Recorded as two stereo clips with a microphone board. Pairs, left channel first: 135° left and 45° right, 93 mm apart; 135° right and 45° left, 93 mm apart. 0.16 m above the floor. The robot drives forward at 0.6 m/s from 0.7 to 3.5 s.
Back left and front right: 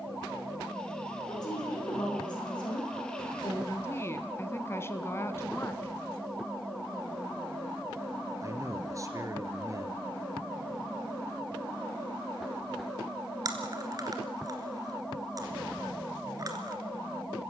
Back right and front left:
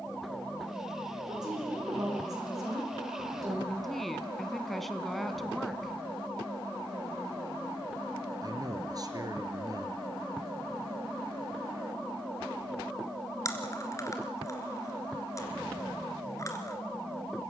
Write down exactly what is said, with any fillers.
Indeed, I think I shall go out to work. I know the spirit of the mill.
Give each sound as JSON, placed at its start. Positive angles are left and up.
{"t": 1.3, "sound": "a woman speaking", "azimuth_deg": 90, "distance_m": 9.0}
{"t": 3.7, "sound": "a woman speaking", "azimuth_deg": 140, "distance_m": 1.3}
{"t": 8.4, "sound": "a man speaking", "azimuth_deg": 5, "distance_m": 2.5}
{"t": 13.4, "sound": "chewing", "azimuth_deg": -85, "distance_m": 2.5}